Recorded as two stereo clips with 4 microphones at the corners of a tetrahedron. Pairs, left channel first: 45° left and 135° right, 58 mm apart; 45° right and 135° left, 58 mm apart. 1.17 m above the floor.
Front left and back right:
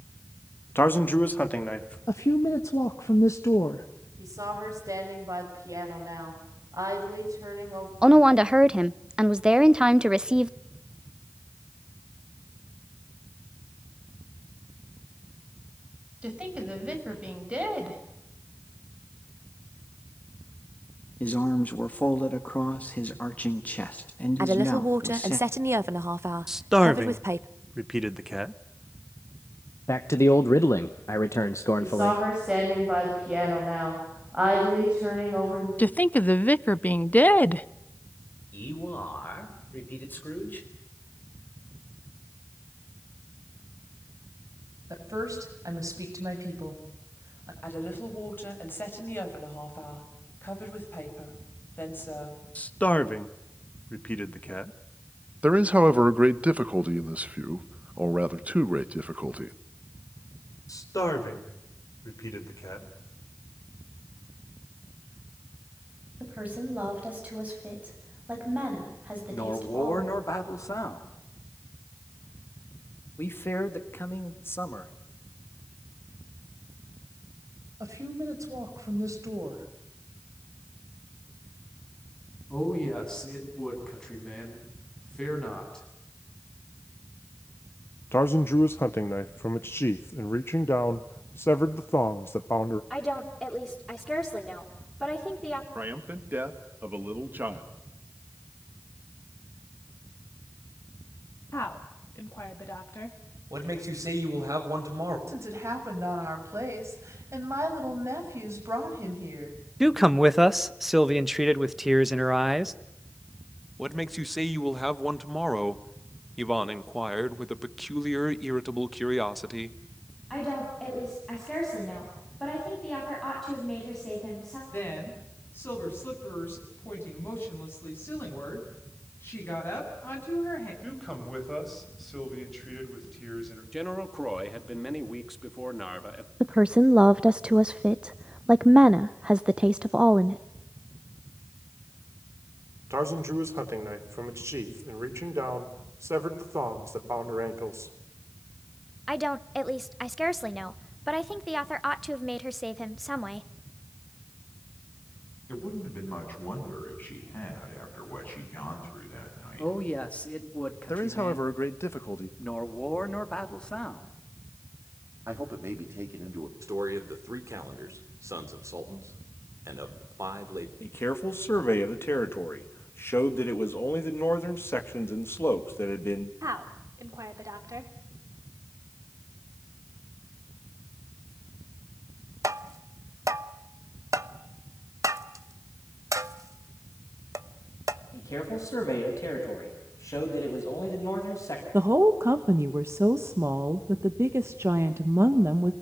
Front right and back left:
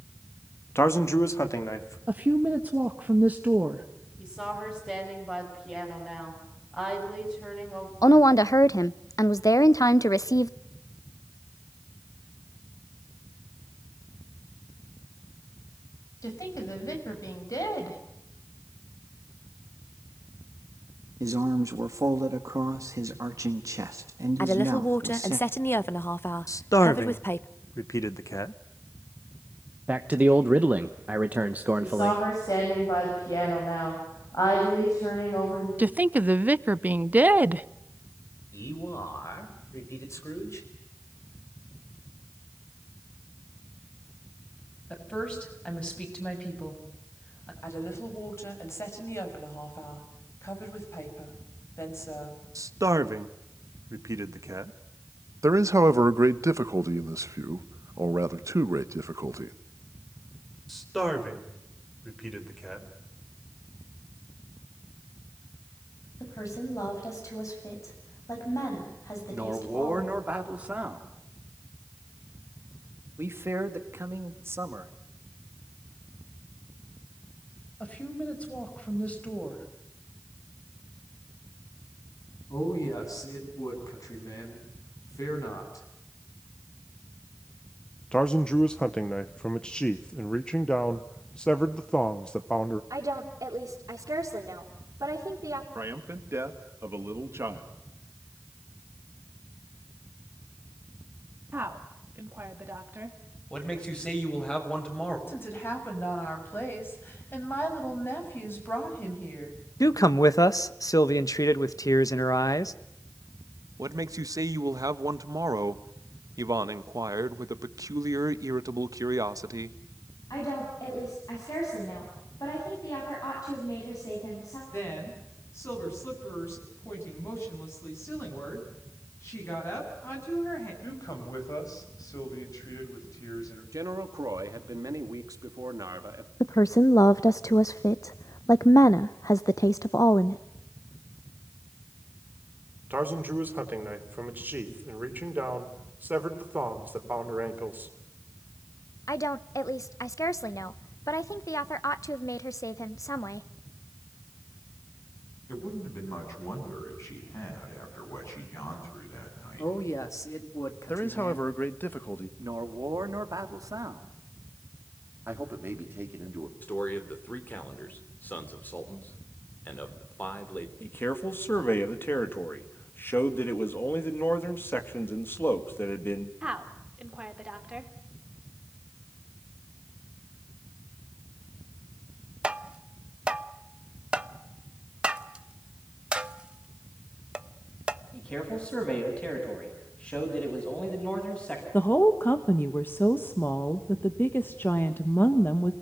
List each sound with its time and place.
0.8 s a man speaking: straight ahead, 1.4 m; by 2.0 s 25° right, 2.5 m
2.1 s a woman speaking: 70° left, 1.4 m
4.2 s a woman speaking: 120° right, 5.5 m
8.0 s a woman speaking: 60° right, 0.7 m
16.2 s a woman speaking: 65° right, 5.5 m
21.2 s a man speaking: 110° left, 1.3 m
24.4 s a woman speaking: 95° right, 0.7 m
26.5 s a man speaking: 55° right, 0.8 m
29.9 s a man speaking: 70° left, 0.9 m
31.8 s a woman speaking: 60° right, 7.5 m
35.8 s a woman speaking: 90° left, 0.6 m
38.5 s a man speaking: 10° right, 4.5 m
44.9 s a woman speaking: 120° right, 7 m
47.6 s a woman speaking: 5° right, 5.5 m
52.5 s a man speaking: 110° left, 1.2 m
55.4 s a man speaking: 160° left, 1.0 m
60.7 s a man speaking: 40° left, 4.5 m
66.2 s a woman speaking: 70° right, 9 m
69.3 s a man speaking: 65° left, 3.5 m
73.2 s a man speaking: 90° left, 2.5 m
77.8 s a woman speaking: 115° right, 5 m
82.5 s a man speaking: 30° right, 8.5 m
88.1 s a man speaking: 25° left, 0.9 m
92.9 s a woman speaking: 130° left, 4 m
95.8 s a man speaking: 175° left, 2 m
101.5 s a woman speaking: 80° left, 2 m
103.5 s a man speaking: 120° right, 6.5 m
105.3 s a woman speaking: 100° right, 6.5 m
109.8 s a man speaking: 50° right, 1.0 m
113.8 s a man speaking: 135° left, 1.2 m
120.3 s a woman speaking: 40° right, 8 m
124.7 s a woman speaking: 5° right, 8 m
130.8 s a man speaking: 45° right, 5.5 m
133.7 s a man speaking: 140° left, 2.5 m
136.4 s a woman speaking: 65° right, 0.6 m
142.9 s a man speaking: 170° right, 3 m
149.1 s a woman speaking: 45° right, 1.0 m
155.5 s a man speaking: 15° right, 8 m
159.6 s a man speaking: 20° right, 2.5 m
160.9 s a man speaking: 5° left, 1.4 m
162.4 s a man speaking: 120° left, 2 m
165.3 s a man speaking: 170° right, 2 m
166.6 s a man speaking: 105° right, 3 m
170.8 s a man speaking: 5° left, 2 m
176.4 s a woman speaking: 150° right, 3 m
182.4 s tapping: 155° right, 0.8 m
188.1 s a man speaking: 25° left, 7 m
191.7 s a woman speaking: 100° right, 1.2 m